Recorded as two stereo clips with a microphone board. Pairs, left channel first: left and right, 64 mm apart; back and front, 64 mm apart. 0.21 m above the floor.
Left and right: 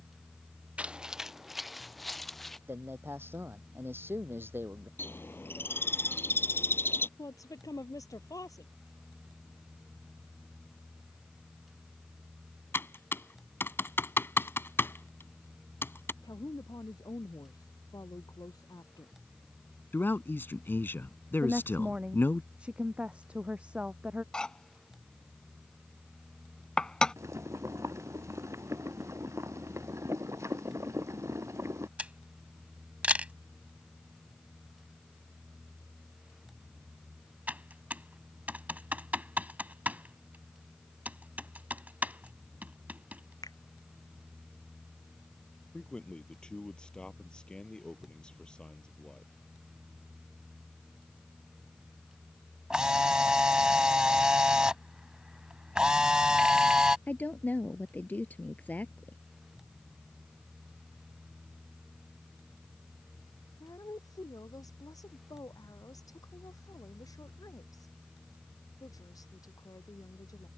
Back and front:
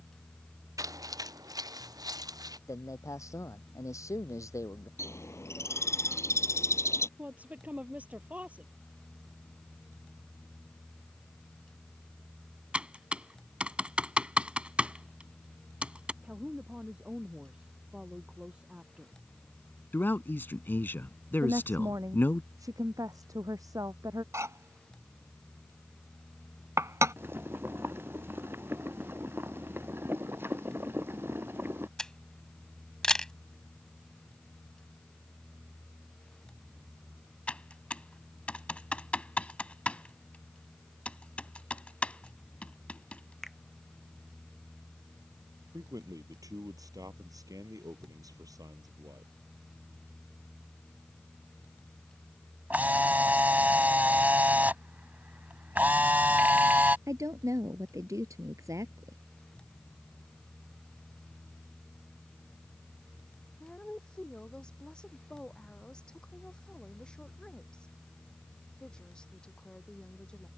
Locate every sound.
0.8 s footsteps: 20° right; by 2.6 s 5° left
2.7 s a man speaking: 145° right
5.0 s a bird: 145° left
7.2 s a woman speaking: 70° left
12.7 s typing on a keyboard: 65° left
16.2 s a woman speaking: 80° left
19.9 s a man speaking: 135° left
21.4 s a woman speaking: 15° right
24.3 s cutlery clinking: 15° left
27.2 s boiling: 50° right
32.0 s a camera shutter: 115° right
37.5 s typing on a keyboard: 125° right
43.4 s a finger snap: 95° left
45.7 s a man speaking: 15° left
52.7 s a camera shutter: 25° right
57.1 s a woman speaking: 25° left
63.6 s a woman speaking: 105° left